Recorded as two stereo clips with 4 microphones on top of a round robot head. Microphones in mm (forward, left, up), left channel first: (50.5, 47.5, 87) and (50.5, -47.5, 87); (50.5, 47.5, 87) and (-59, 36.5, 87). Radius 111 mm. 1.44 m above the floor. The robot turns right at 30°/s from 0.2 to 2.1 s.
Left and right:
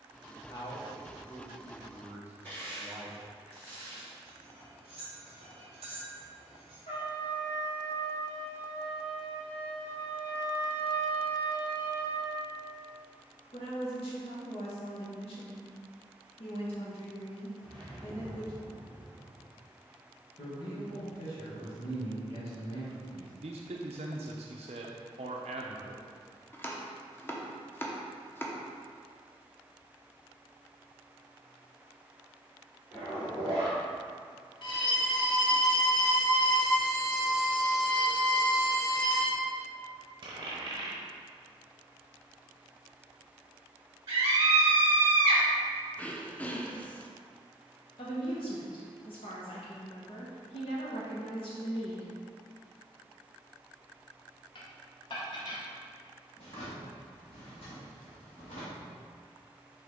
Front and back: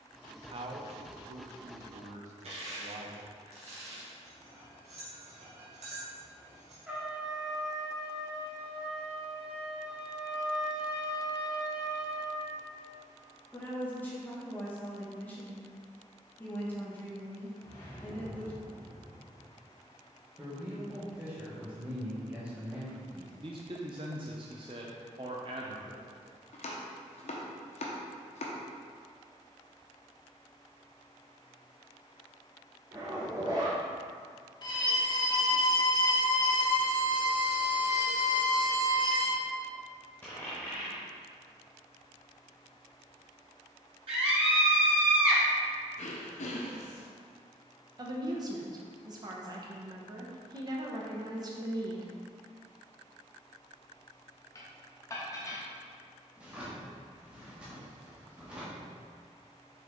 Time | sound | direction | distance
0.5 | a man speaking | 145° left | 0.8 m
2.4 | crushing | 160° left | 1.9 m
4.2 | cutlery clinking | 130° right | 0.9 m
6.9 | a trumpet | 105° left | 1.6 m
13.5 | a woman speaking | 80° left | 1.8 m
17.6 | a whoosh | 10° left | 1.1 m
20.4 | a man speaking | 110° left | 2 m
23.4 | a man speaking | 120° right | 0.5 m
26.5 | chopping | 25° left | 0.9 m
32.9 | a zipper | 140° left | 1.4 m
34.6 | a violin | 55° left | 1.3 m
40.2 | a dropped coin | 70° right | 0.8 m
44.1 | a scream | 140° right | 0.9 m
46.0 | throat clearing | 15° left | 0.6 m
48.0 | a woman speaking | 130° left | 1.0 m
54.5 | dishes clattering | 65° left | 0.7 m
56.4 | a drawer | 105° left | 1.2 m